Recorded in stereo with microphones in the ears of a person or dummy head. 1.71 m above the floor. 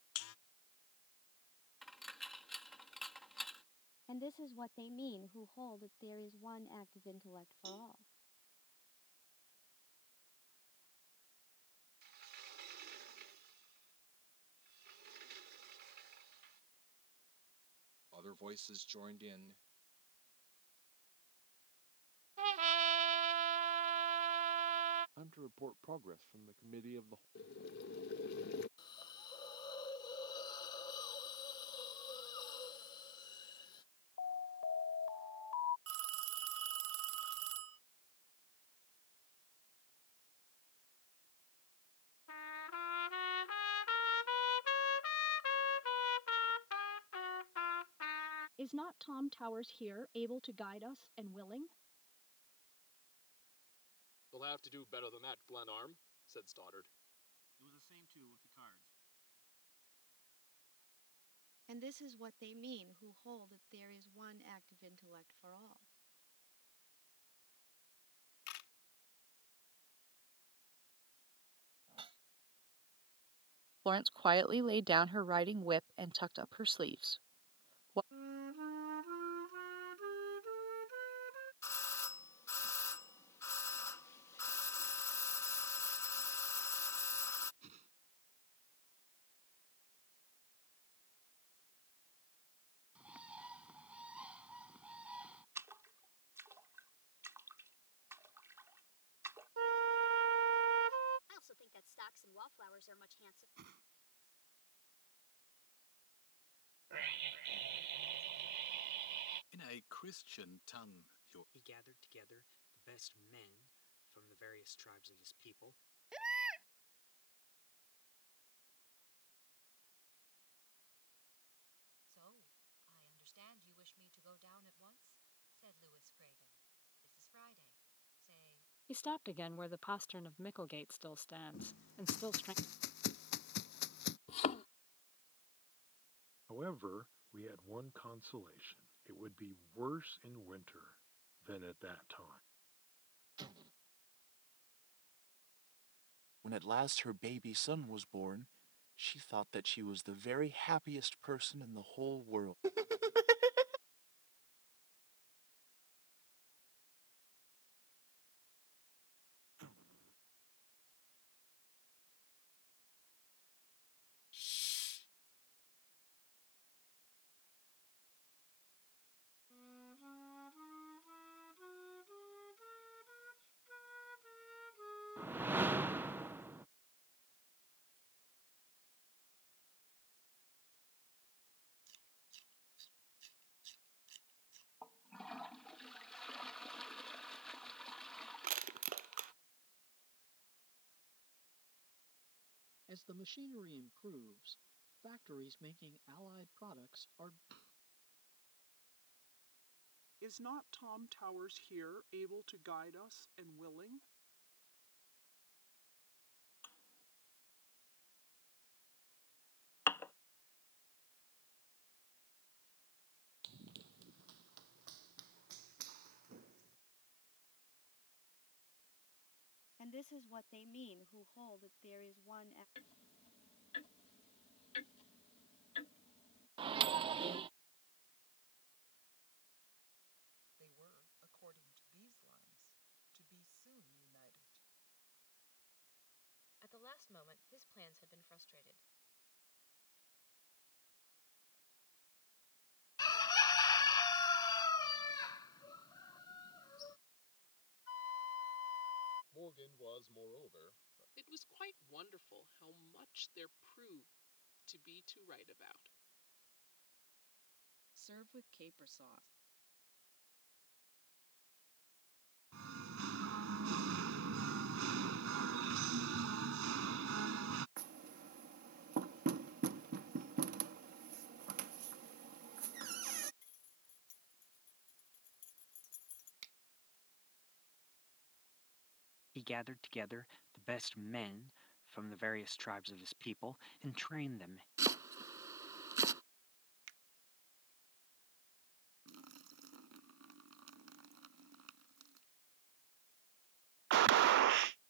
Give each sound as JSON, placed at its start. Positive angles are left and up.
{"t": 0.1, "sound": "a buzzer", "side_deg": 85}
{"t": 1.8, "sound": "a dropped coin", "side_deg": 0}
{"t": 4.1, "sound": "a woman speaking", "side_deg": 20}
{"t": 7.7, "sound": "a cowbell", "side_deg": -65}
{"t": 12.0, "sound": "a sliding door", "side_deg": -55}
{"t": 18.1, "sound": "a man speaking", "side_deg": -30}
{"t": 22.4, "sound": "a trumpet", "side_deg": -40}
{"t": 25.2, "sound": "a man speaking", "side_deg": -40}
{"t": 27.4, "sound": "boiling", "side_deg": 55}
{"t": 28.8, "sound": "a hiss", "side_deg": 25}
{"t": 34.2, "sound": "an alarm", "side_deg": 75}
{"t": 35.9, "sound": "a phone ringing", "side_deg": -80}
{"t": 42.3, "sound": "a trumpet", "side_deg": 85}
{"t": 48.6, "sound": "a woman speaking", "side_deg": -5}
{"t": 54.3, "sound": "a man speaking", "side_deg": 20}
{"t": 57.6, "sound": "a man speaking", "side_deg": -85}
{"t": 61.7, "sound": "a woman speaking", "side_deg": -60}
{"t": 68.5, "sound": "a camera shutter", "side_deg": 65}
{"t": 71.9, "sound": "a whoosh", "side_deg": -30}
{"t": 73.8, "sound": "a woman speaking", "side_deg": -25}
{"t": 78.1, "sound": "a flute", "side_deg": -55}
{"t": 81.6, "sound": "a doorbell", "side_deg": 15}
{"t": 87.6, "sound": "a whoosh", "side_deg": -40}
{"t": 93.0, "sound": "a bird", "side_deg": -10}
{"t": 95.5, "sound": "a splash", "side_deg": -15}
{"t": 99.6, "sound": "a flute", "side_deg": -75}
{"t": 101.3, "sound": "a woman speaking", "side_deg": 75}
{"t": 103.6, "sound": "a whoosh", "side_deg": -55}
{"t": 106.9, "sound": "a scream", "side_deg": -60}
{"t": 109.5, "sound": "a man speaking", "side_deg": 80}
{"t": 111.5, "sound": "a man speaking", "side_deg": 75}
{"t": 116.1, "sound": "a baby crying", "side_deg": -5}
{"t": 122.1, "sound": "a woman speaking", "side_deg": -90}
{"t": 128.9, "sound": "a woman speaking", "side_deg": 10}
{"t": 131.5, "sound": "footsteps", "side_deg": 70}
{"t": 134.3, "sound": "a thud", "side_deg": 35}
{"t": 136.5, "sound": "a man speaking", "side_deg": -10}
{"t": 143.4, "sound": "an explosion", "side_deg": -25}
{"t": 146.4, "sound": "a man speaking", "side_deg": -45}
{"t": 152.6, "sound": "laughter", "side_deg": -20}
{"t": 159.6, "sound": "an explosion", "side_deg": -80}
{"t": 164.3, "sound": "a hiss", "side_deg": 55}
{"t": 169.5, "sound": "a flute", "side_deg": 0}
{"t": 175.2, "sound": "a whoosh", "side_deg": -10}
{"t": 181.9, "sound": "chewing", "side_deg": -70}
{"t": 184.8, "sound": "a toilet flushing", "side_deg": 0}
{"t": 188.4, "sound": "crushing", "side_deg": -45}
{"t": 192.9, "sound": "a man speaking", "side_deg": -25}
{"t": 197.5, "sound": "a drawer", "side_deg": -65}
{"t": 200.2, "sound": "a woman speaking", "side_deg": -80}
{"t": 206.6, "sound": "dishes clattering", "side_deg": 10}
{"t": 213.4, "sound": "running footsteps", "side_deg": -45}
{"t": 219.8, "sound": "a woman speaking", "side_deg": 40}
{"t": 222.8, "sound": "ticking", "side_deg": 35}
{"t": 226.6, "sound": "a microwave", "side_deg": -30}
{"t": 230.6, "sound": "a woman speaking", "side_deg": -65}
{"t": 236.6, "sound": "a woman speaking", "side_deg": 15}
{"t": 243.0, "sound": "a bird", "side_deg": 20}
{"t": 247.9, "sound": "a flute", "side_deg": 75}
{"t": 249.3, "sound": "a man speaking", "side_deg": 30}
{"t": 251.2, "sound": "a woman speaking", "side_deg": 50}
{"t": 258.0, "sound": "a woman speaking", "side_deg": -50}
{"t": 262.5, "sound": "singing", "side_deg": -75}
{"t": 267.8, "sound": "knocking", "side_deg": -50}
{"t": 273.4, "sound": "keys jangling", "side_deg": 50}
{"t": 276.4, "sound": "a finger snap", "side_deg": -40}
{"t": 279.4, "sound": "a man speaking", "side_deg": 0}
{"t": 284.8, "sound": "chopping", "side_deg": -15}
{"t": 286.9, "sound": "a finger snap", "side_deg": -75}
{"t": 289.1, "sound": "a splash", "side_deg": -85}
{"t": 293.9, "sound": "a gunshot", "side_deg": -65}